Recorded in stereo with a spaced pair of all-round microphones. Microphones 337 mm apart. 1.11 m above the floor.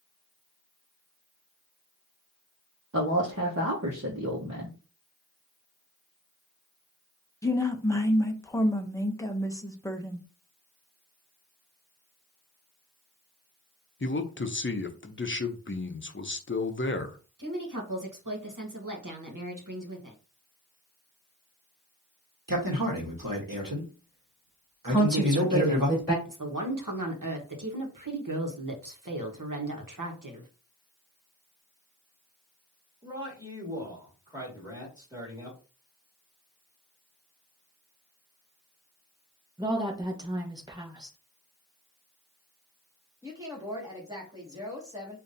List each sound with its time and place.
2.9 s a man speaking: 50° right (ahead or behind), 1.0 m
7.4 s a woman speaking: 10° left (ahead or behind), 0.6 m
14.0 s a man speaking: 35° left (ahead or behind), 0.6 m
17.4 s a woman speaking: 65° right (ahead or behind), 1.3 m
22.5 s a man speaking: 70° right (ahead or behind), 1.2 m
24.9 s a woman speaking: 15° left (ahead or behind), 3 m
26.2 s a woman speaking: 65° right (ahead or behind), 1.1 m
33.0 s a man speaking: 10° right (ahead or behind), 1.9 m
39.6 s a woman speaking: 10° right (ahead or behind), 1.1 m
43.2 s a woman speaking: 10° right (ahead or behind), 1.7 m